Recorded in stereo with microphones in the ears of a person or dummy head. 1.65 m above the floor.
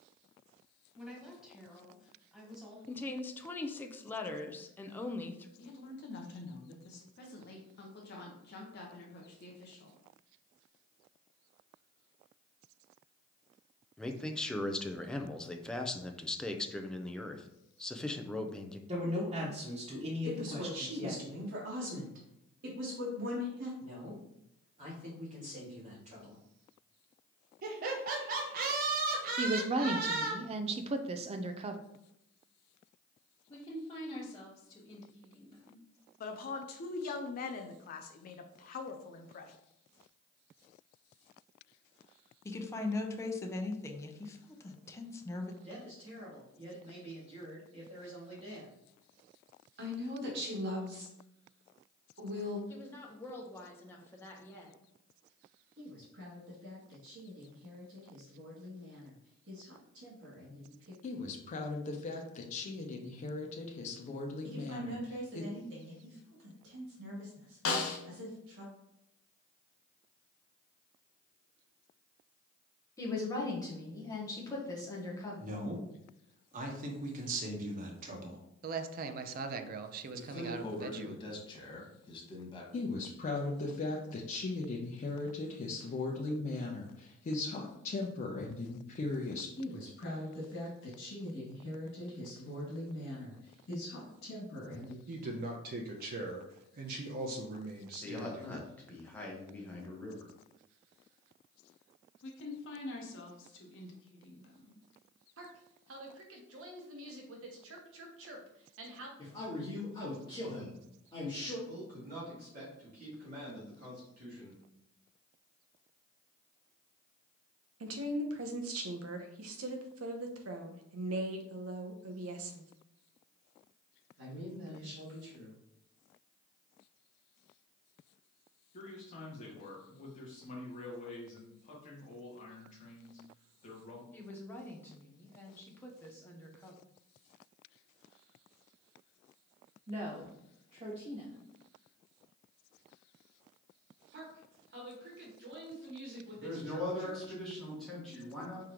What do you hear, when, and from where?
0.9 s a woman speaking: centre (ahead or behind), 1.8 m
2.9 s a woman speaking: 10° left (ahead or behind), 0.5 m
5.6 s a woman speaking: 60° left (ahead or behind), 1.0 m
7.2 s a woman speaking: 55° left (ahead or behind), 1.0 m
14.0 s a man speaking: 5° left (ahead or behind), 0.5 m
18.9 s a man speaking: 35° right (ahead or behind), 1.2 m
20.2 s a woman speaking: 65° right (ahead or behind), 1.1 m
23.8 s a man speaking: 40° right (ahead or behind), 2 m
27.6 s laughter: 50° right (ahead or behind), 0.6 m
29.4 s a woman speaking: 35° right (ahead or behind), 0.5 m
33.5 s a woman speaking: 20° left (ahead or behind), 1.2 m
36.2 s a woman speaking: 45° left (ahead or behind), 0.6 m
42.5 s a woman speaking: 15° left (ahead or behind), 0.7 m
45.6 s a man speaking: 35° right (ahead or behind), 2 m
49.8 s a woman speaking: 65° right (ahead or behind), 1.4 m
52.7 s a woman speaking: 15° left (ahead or behind), 1.0 m
55.8 s a woman speaking: 80° right, 2.5 m
61.0 s a woman speaking: 45° left (ahead or behind), 0.9 m
64.4 s a woman speaking: 75° right (ahead or behind), 1.9 m
67.7 s a snare drum: 80° left, 0.9 m
73.0 s a woman speaking: 20° left (ahead or behind), 1.1 m
75.4 s a man speaking: 45° right (ahead or behind), 1.1 m
78.6 s a man speaking: 50° right (ahead or behind), 0.5 m
80.1 s a man speaking: 30° left (ahead or behind), 1.4 m
82.7 s a woman speaking: 45° left (ahead or behind), 0.7 m
89.6 s a woman speaking: 70° left (ahead or behind), 2 m
95.1 s a man speaking: 55° right (ahead or behind), 0.7 m
98.0 s a man speaking: 5° left (ahead or behind), 1.2 m
102.2 s a woman speaking: 75° left (ahead or behind), 1.2 m
105.4 s a woman speaking: 80° right, 1.1 m
109.2 s a man speaking: 20° left (ahead or behind), 1.6 m
111.7 s a man speaking: 50° right (ahead or behind), 2.5 m
117.8 s a woman speaking: 85° right, 0.8 m
124.2 s a man speaking: 65° right (ahead or behind), 2.5 m
128.7 s a man speaking: 40° left (ahead or behind), 1.4 m
134.1 s a woman speaking: 10° left (ahead or behind), 0.8 m
139.9 s a woman speaking: 35° right (ahead or behind), 2.5 m
144.1 s a woman speaking: 65° right (ahead or behind), 1.6 m
146.3 s a man speaking: centre (ahead or behind), 1.9 m